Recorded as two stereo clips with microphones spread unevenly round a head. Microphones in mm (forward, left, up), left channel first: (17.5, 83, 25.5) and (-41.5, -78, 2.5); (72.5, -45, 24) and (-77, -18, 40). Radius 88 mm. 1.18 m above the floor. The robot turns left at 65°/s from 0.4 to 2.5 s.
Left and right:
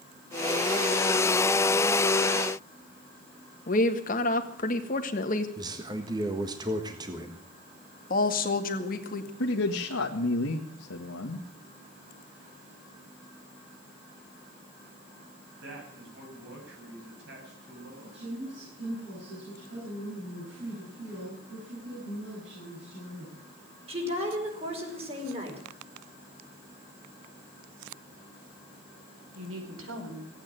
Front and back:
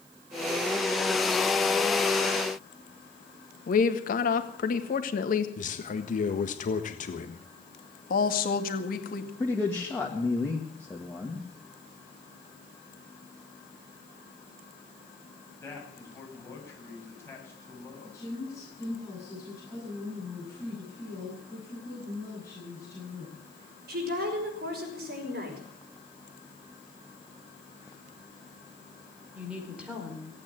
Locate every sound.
3.7 s a woman speaking: 20° left, 1.7 m
5.6 s a man speaking: 45° right, 1.5 m
8.1 s a man speaking: 25° left, 2.0 m
9.4 s a man speaking: 70° left, 1.5 m
15.6 s a man speaking: 85° right, 8.5 m
18.0 s a woman speaking: 80° right, 9 m
23.9 s a woman speaking: 165° right, 6 m
29.3 s a woman speaking: 110° right, 4.5 m